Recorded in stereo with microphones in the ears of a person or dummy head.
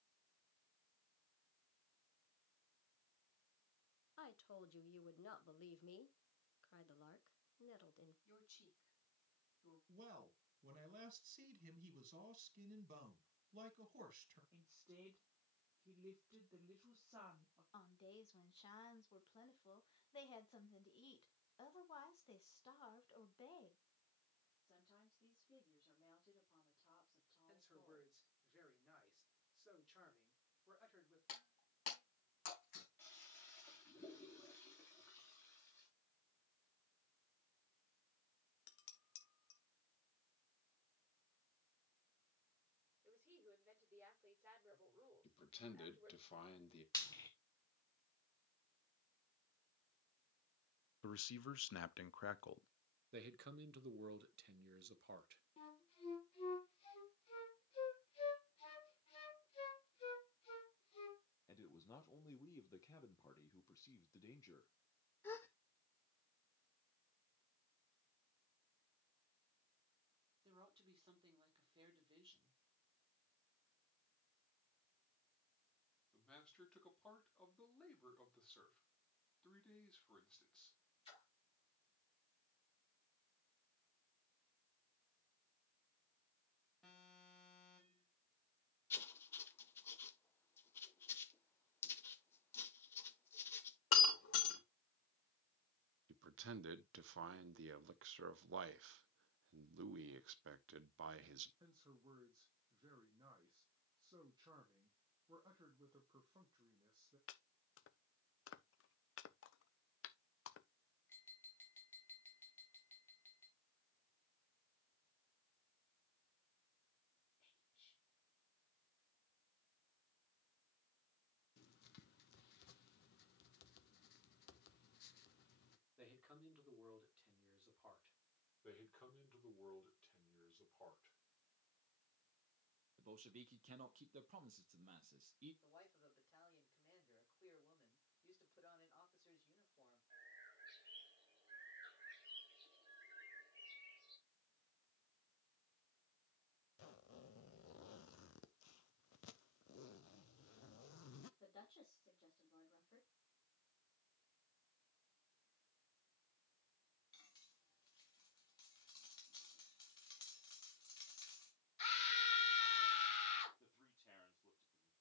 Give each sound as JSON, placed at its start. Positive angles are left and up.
{"t": 4.2, "sound": "a woman speaking", "side_deg": 75, "distance_m": 1.2}
{"t": 8.2, "sound": "a woman speaking", "side_deg": 80, "distance_m": 4.0}
{"t": 9.9, "sound": "a man speaking", "side_deg": -40, "distance_m": 2.0}
{"t": 14.5, "sound": "a woman speaking", "side_deg": -20, "distance_m": 4.0}
{"t": 17.7, "sound": "a woman speaking", "side_deg": 25, "distance_m": 1.8}
{"t": 24.6, "sound": "a woman speaking", "side_deg": 20, "distance_m": 4.0}
{"t": 27.5, "sound": "a man speaking", "side_deg": -5, "distance_m": 4.5}
{"t": 31.3, "sound": "breaking glass", "side_deg": 50, "distance_m": 3.5}
{"t": 33.0, "sound": "a toilet flushing", "side_deg": 5, "distance_m": 3.5}
{"t": 38.7, "sound": "dishes clattering", "side_deg": 65, "distance_m": 1.3}
{"t": 43.0, "sound": "a woman speaking", "side_deg": -15, "distance_m": 6.0}
{"t": 45.2, "sound": "a man speaking", "side_deg": 40, "distance_m": 1.8}
{"t": 46.9, "sound": "frying", "side_deg": 15, "distance_m": 1.1}
{"t": 51.0, "sound": "a man speaking", "side_deg": 65, "distance_m": 0.6}
{"t": 53.1, "sound": "a man speaking", "side_deg": -50, "distance_m": 1.0}
{"t": 55.6, "sound": "a flute", "side_deg": 40, "distance_m": 1.7}
{"t": 61.5, "sound": "a man speaking", "side_deg": 25, "distance_m": 1.1}
{"t": 65.2, "sound": "a gasp", "side_deg": 20, "distance_m": 2.0}
{"t": 70.4, "sound": "a woman speaking", "side_deg": -35, "distance_m": 3.0}
{"t": 76.1, "sound": "a man speaking", "side_deg": 0, "distance_m": 3.5}
{"t": 81.0, "sound": "a splash", "side_deg": 25, "distance_m": 4.5}
{"t": 86.8, "sound": "an alarm", "side_deg": -5, "distance_m": 5.0}
{"t": 88.9, "sound": "writing", "side_deg": 20, "distance_m": 0.6}
{"t": 93.9, "sound": "breaking glass", "side_deg": 80, "distance_m": 3.5}
{"t": 96.1, "sound": "a man speaking", "side_deg": -65, "distance_m": 0.7}
{"t": 101.6, "sound": "a man speaking", "side_deg": -30, "distance_m": 1.9}
{"t": 107.3, "sound": "chopping", "side_deg": 60, "distance_m": 0.7}
{"t": 111.1, "sound": "tapping", "side_deg": 5, "distance_m": 1.7}
{"t": 117.4, "sound": "whispering", "side_deg": 45, "distance_m": 4.0}
{"t": 121.6, "sound": "writing", "side_deg": 70, "distance_m": 1.1}
{"t": 126.0, "sound": "a man speaking", "side_deg": -10, "distance_m": 4.5}
{"t": 128.6, "sound": "a man speaking", "side_deg": 0, "distance_m": 6.0}
{"t": 133.0, "sound": "a man speaking", "side_deg": -45, "distance_m": 1.0}
{"t": 135.6, "sound": "a man speaking", "side_deg": 10, "distance_m": 6.5}
{"t": 140.1, "sound": "a bird", "side_deg": -30, "distance_m": 4.5}
{"t": 146.8, "sound": "a zipper", "side_deg": 85, "distance_m": 0.6}
{"t": 151.4, "sound": "a woman speaking", "side_deg": 20, "distance_m": 4.0}
{"t": 157.1, "sound": "cutlery clinking", "side_deg": 20, "distance_m": 1.7}
{"t": 161.8, "sound": "a scream", "side_deg": 45, "distance_m": 2.5}
{"t": 163.6, "sound": "a man speaking", "side_deg": 5, "distance_m": 4.0}